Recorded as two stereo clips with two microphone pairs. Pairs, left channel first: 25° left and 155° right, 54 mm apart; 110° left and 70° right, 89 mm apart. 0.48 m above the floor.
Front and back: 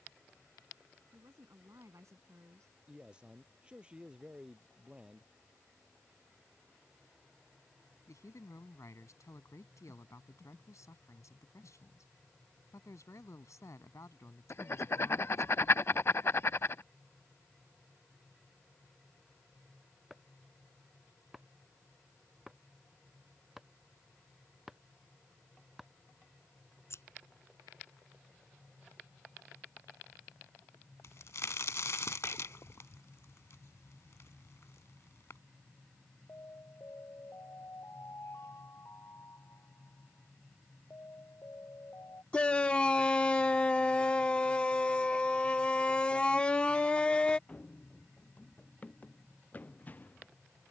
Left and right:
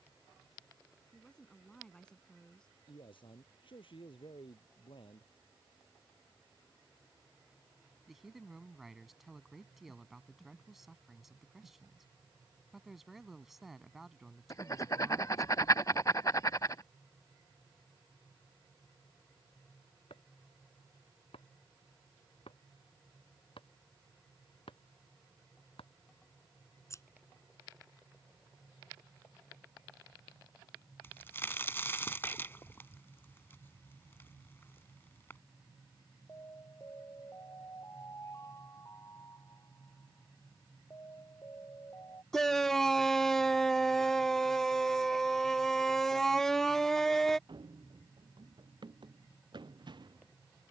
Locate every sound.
1.1 s a woman speaking: 170° right
2.9 s a man speaking: 135° left
8.1 s a man speaking: 20° left
14.5 s writing: 60° left
20.1 s chopping: 120° left
26.9 s scissors: 55° left
31.0 s a crack: 45° left
36.3 s an alarm: 55° left
42.3 s a shout: 30° left
47.5 s running footsteps: 40° right; by 50.3 s 35° right